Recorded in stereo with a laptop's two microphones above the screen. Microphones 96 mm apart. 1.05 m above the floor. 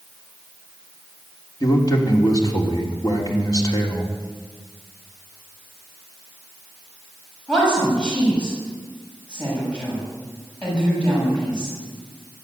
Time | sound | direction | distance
1.6 | a man speaking | 40° left (ahead or behind) | 3.5 m
7.5 | a woman speaking | 10° left (ahead or behind) | 7 m